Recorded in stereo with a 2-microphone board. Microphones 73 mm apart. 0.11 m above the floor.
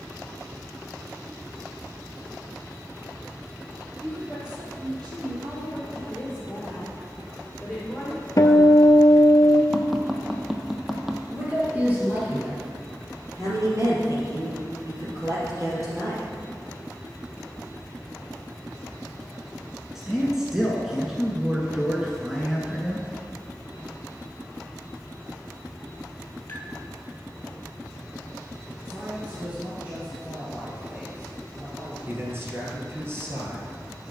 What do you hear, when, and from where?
4.0 s a woman speaking: 60° right (ahead or behind), 2.5 m; by 5.8 s 65° right (ahead or behind), 3.5 m
5.9 s a woman speaking: centre (ahead or behind), 2.5 m
8.4 s a guitar: 50° left (ahead or behind), 0.8 m
9.7 s tapping: 5° right (ahead or behind), 0.9 m
11.3 s a man speaking: 25° right (ahead or behind), 2.5 m
13.4 s a woman speaking: 45° right (ahead or behind), 3.5 m
19.9 s a man speaking: 5° right (ahead or behind), 1.4 m
26.5 s tapping: 25° left (ahead or behind), 1.3 m
28.9 s a man speaking: 20° right (ahead or behind), 2 m
32.1 s a man speaking: 35° right (ahead or behind), 2 m